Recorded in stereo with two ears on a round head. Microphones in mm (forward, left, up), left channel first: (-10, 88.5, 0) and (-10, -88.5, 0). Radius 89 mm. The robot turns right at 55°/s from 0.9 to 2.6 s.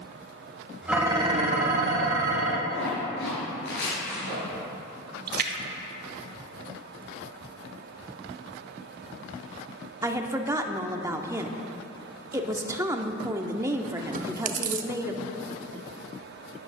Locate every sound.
0.9 s dishes clattering: 170° right, 1.8 m; by 2.6 s 80° right, 1.8 m
2.7 s a zipper: 65° left (ahead or behind), 4 m
5.3 s a splash: 50° right (ahead or behind), 1.0 m
10.0 s a woman speaking: 15° right (ahead or behind), 0.7 m
14.1 s chewing: 40° right (ahead or behind), 0.8 m